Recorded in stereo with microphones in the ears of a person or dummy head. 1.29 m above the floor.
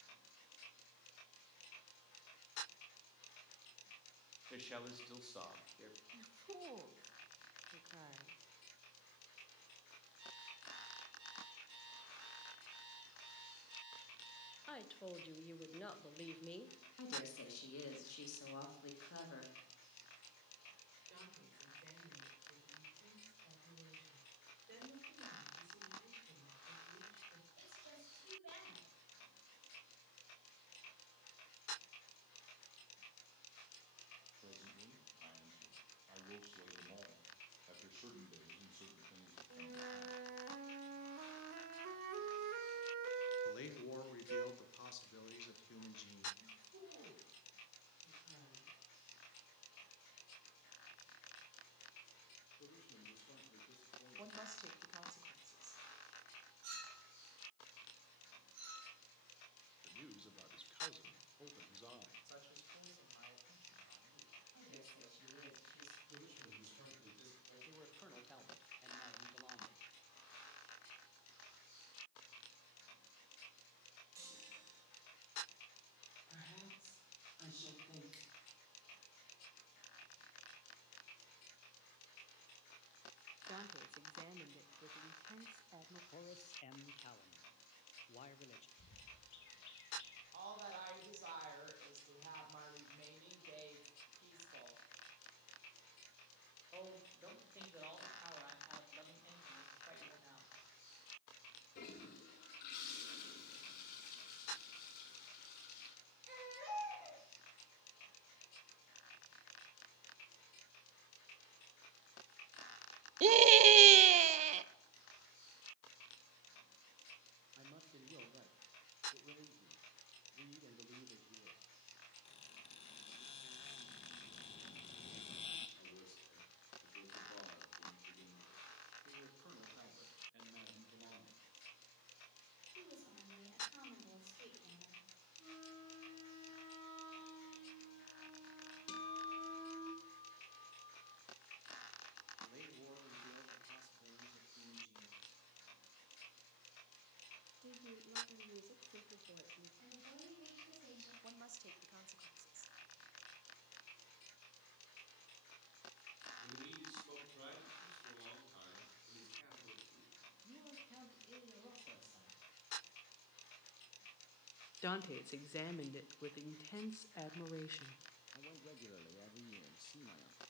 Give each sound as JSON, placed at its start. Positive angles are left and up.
{"t": 4.5, "sound": "a man speaking", "side_deg": 0, "distance_m": 1.7}
{"t": 6.1, "sound": "a woman speaking", "side_deg": -20, "distance_m": 0.9}
{"t": 10.2, "sound": "an alarm clock", "side_deg": -65, "distance_m": 6.0}
{"t": 14.7, "sound": "a woman speaking", "side_deg": 5, "distance_m": 1.1}
{"t": 17.0, "sound": "a woman speaking", "side_deg": 80, "distance_m": 2.5}
{"t": 21.1, "sound": "a woman speaking", "side_deg": -60, "distance_m": 5.5}
{"t": 27.6, "sound": "a woman speaking", "side_deg": -80, "distance_m": 7.5}
{"t": 34.4, "sound": "a man speaking", "side_deg": -30, "distance_m": 1.6}
{"t": 39.5, "sound": "a flute", "side_deg": -45, "distance_m": 0.8}
{"t": 43.5, "sound": "a man speaking", "side_deg": 65, "distance_m": 1.5}
{"t": 46.4, "sound": "a woman speaking", "side_deg": -85, "distance_m": 4.5}
{"t": 52.6, "sound": "a man speaking", "side_deg": 45, "distance_m": 1.8}
{"t": 54.2, "sound": "a woman speaking", "side_deg": -20, "distance_m": 1.4}
{"t": 56.6, "sound": "a clink", "side_deg": -60, "distance_m": 6.0}
{"t": 59.8, "sound": "a man speaking", "side_deg": -5, "distance_m": 1.2}
{"t": 62.2, "sound": "a man speaking", "side_deg": -75, "distance_m": 2.5}
{"t": 64.5, "sound": "a woman speaking", "side_deg": -70, "distance_m": 6.5}
{"t": 66.1, "sound": "a man speaking", "side_deg": -85, "distance_m": 7.0}
{"t": 67.7, "sound": "a man speaking", "side_deg": 0, "distance_m": 1.6}
{"t": 74.2, "sound": "a chime", "side_deg": -15, "distance_m": 1.5}
{"t": 76.3, "sound": "a woman speaking", "side_deg": 10, "distance_m": 3.5}
{"t": 78.1, "sound": "a finger snap", "side_deg": -5, "distance_m": 2.5}
{"t": 83.5, "sound": "a woman speaking", "side_deg": -20, "distance_m": 0.7}
{"t": 86.1, "sound": "a man speaking", "side_deg": 35, "distance_m": 0.6}
{"t": 88.8, "sound": "a bird", "side_deg": 70, "distance_m": 1.9}
{"t": 90.3, "sound": "a woman speaking", "side_deg": -50, "distance_m": 2.5}
{"t": 96.7, "sound": "a man speaking", "side_deg": -10, "distance_m": 3.0}
{"t": 101.8, "sound": "a toilet flushing", "side_deg": 50, "distance_m": 1.8}
{"t": 106.3, "sound": "a baby crying", "side_deg": -35, "distance_m": 6.0}
{"t": 113.2, "sound": "a scream", "side_deg": -40, "distance_m": 0.5}
{"t": 117.5, "sound": "a man speaking", "side_deg": -35, "distance_m": 0.9}
{"t": 122.2, "sound": "a squeak", "side_deg": 30, "distance_m": 0.7}
{"t": 125.8, "sound": "a man speaking", "side_deg": 85, "distance_m": 2.5}
{"t": 129.0, "sound": "a man speaking", "side_deg": -75, "distance_m": 2.0}
{"t": 132.8, "sound": "a woman speaking", "side_deg": -45, "distance_m": 5.5}
{"t": 135.4, "sound": "a flute", "side_deg": -85, "distance_m": 6.5}
{"t": 138.9, "sound": "a guitar", "side_deg": 25, "distance_m": 0.6}
{"t": 142.4, "sound": "a man speaking", "side_deg": -60, "distance_m": 1.9}
{"t": 147.6, "sound": "a woman speaking", "side_deg": -65, "distance_m": 0.8}
{"t": 149.8, "sound": "a woman speaking", "side_deg": -70, "distance_m": 4.5}
{"t": 151.2, "sound": "a woman speaking", "side_deg": -60, "distance_m": 0.8}
{"t": 156.4, "sound": "a man speaking", "side_deg": -70, "distance_m": 3.0}
{"t": 160.4, "sound": "a man speaking", "side_deg": -10, "distance_m": 2.0}
{"t": 164.8, "sound": "a woman speaking", "side_deg": 15, "distance_m": 0.7}
{"t": 168.3, "sound": "a man speaking", "side_deg": 20, "distance_m": 0.5}